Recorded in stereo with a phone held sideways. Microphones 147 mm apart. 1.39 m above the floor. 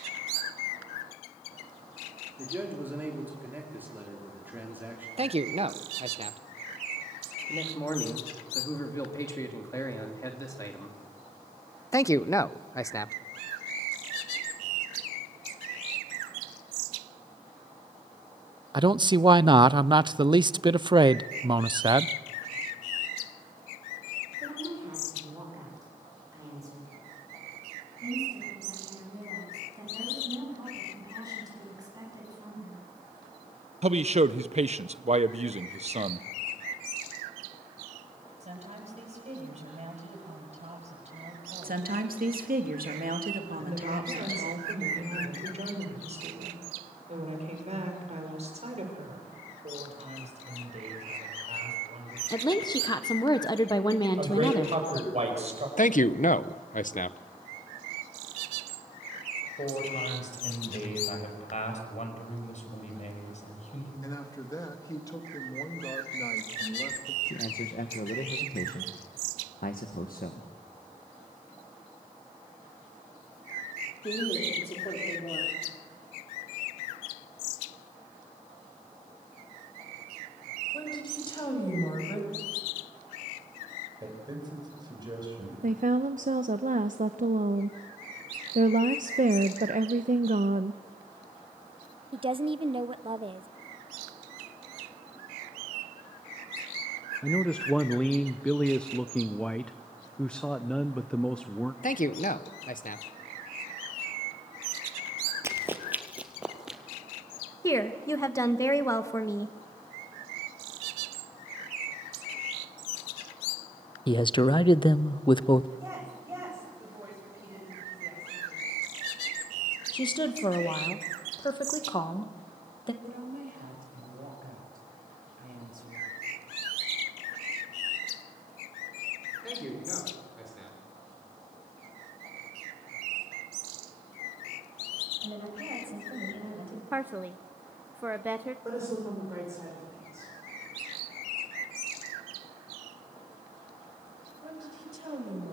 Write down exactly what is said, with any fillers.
The judge was unable to connect this letter with the transaction. Thank you. No, I snapped. The next morning, the Hooverville Patriot and Clarion had this item. Thank you. No, I snapped. I don't see why not. I'm not the least bit afraid, Mona said. Hubby showed his patience by abusing his son. Sometimes these figures are mounted upon the tops of tall Sometimes these figures are mounted upon the tops of tall And when I came back, I lost sight of her. Four times ten days. At length, she caught some words uttered by one man to another. Thank you. No, I snapped. Four times ten days I have passed one fruitless woolly maze. And after that, he took him one dark night and left the... She answered after a little hesitation. I suppose so. He needed to support the war. What did he tell you, Margaret? At Vincent's suggestion... They found themselves at last left alone. Their lives spared, but everything gone. He doesn't even know what love is. I noticed one lean, bilious-looking wight who sought none but the most work... Thank you. No, I snapped. Here, you have done very well for me. He has derided them with both... Yes, yes, the voice repeated. She stood for a while, perfectly calm. Then put on my hat and walk out, I answered. Thank you. No, I snapped. And then I had something and I let it partially. For a better... Let us look on the bright side of things. What did he tell you?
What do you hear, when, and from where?
2.4 s a man speaking: 15° right (ahead or behind), 3.5 m
5.2 s a man speaking: 45° right (ahead or behind), 0.9 m
7.5 s a man speaking: 20° left (ahead or behind), 3 m
11.9 s a man speaking: 20° left (ahead or behind), 0.5 m
18.7 s a man speaking: 30° right (ahead or behind), 0.5 m
24.4 s a woman speaking: 25° right (ahead or behind), 6 m
28.0 s a woman speaking: 25° right (ahead or behind), 9.5 m
33.8 s a man speaking: 50° right (ahead or behind), 0.9 m
38.4 s a woman speaking: 50° right (ahead or behind), 9.5 m
41.6 s a woman speaking: 80° right, 3 m
43.6 s a woman speaking: 50° right (ahead or behind), 6 m
49.6 s a man speaking: 50° right (ahead or behind), 5.5 m
52.3 s a woman speaking: 30° left (ahead or behind), 1.0 m
54.2 s a man speaking: 50° right (ahead or behind), 6.5 m
55.8 s a man speaking: 65° left (ahead or behind), 0.8 m
59.6 s a man speaking: 55° left (ahead or behind), 5.5 m
64.0 s a man speaking: 25° left (ahead or behind), 2.5 m
67.2 s a man speaking: 75° left (ahead or behind), 1.5 m
74.0 s a woman speaking: 45° left (ahead or behind), 3 m
80.7 s a woman speaking: 30° left (ahead or behind), 7 m
84.0 s a man speaking: 30° right (ahead or behind), 6 m
85.6 s a woman speaking: 60° right (ahead or behind), 0.8 m
92.1 s a woman speaking: 35° right (ahead or behind), 0.8 m
97.2 s a man speaking: 5° left (ahead or behind), 0.6 m
101.8 s a man speaking: 65° left (ahead or behind), 0.9 m
105.4 s running footsteps: 20° right (ahead or behind), 1.6 m; by 106.8 s centre (ahead or behind), 2 m
107.6 s a woman speaking: 20° left (ahead or behind), 1.3 m
114.1 s a man speaking: 35° left (ahead or behind), 0.7 m
115.8 s a woman speaking: 20° right (ahead or behind), 9 m
119.9 s a woman speaking: 30° left (ahead or behind), 1.7 m
123.0 s a woman speaking: 75° right (ahead or behind), 6 m
129.4 s a man speaking: centre (ahead or behind), 5 m
135.2 s a woman speaking: 40° right (ahead or behind), 7.5 m
136.9 s a woman speaking: 15° right (ahead or behind), 0.7 m
138.7 s a woman speaking: 20° right (ahead or behind), 5 m
144.4 s a woman speaking: 45° right (ahead or behind), 8 m